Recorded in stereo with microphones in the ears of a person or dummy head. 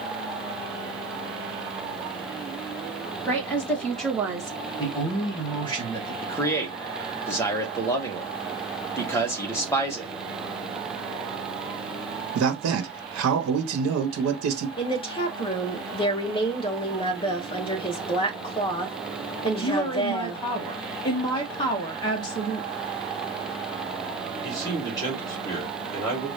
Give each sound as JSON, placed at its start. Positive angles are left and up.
{"t": 3.3, "sound": "a woman speaking", "side_deg": 10, "distance_m": 1.8}
{"t": 4.8, "sound": "a man speaking", "side_deg": 20, "distance_m": 1.4}
{"t": 6.2, "sound": "a man speaking", "side_deg": 15, "distance_m": 1.1}
{"t": 12.3, "sound": "a man speaking", "side_deg": -85, "distance_m": 1.4}
{"t": 14.8, "sound": "a woman speaking", "side_deg": 25, "distance_m": 1.1}
{"t": 19.6, "sound": "a woman speaking", "side_deg": 20, "distance_m": 0.8}
{"t": 24.4, "sound": "a man speaking", "side_deg": 15, "distance_m": 3.0}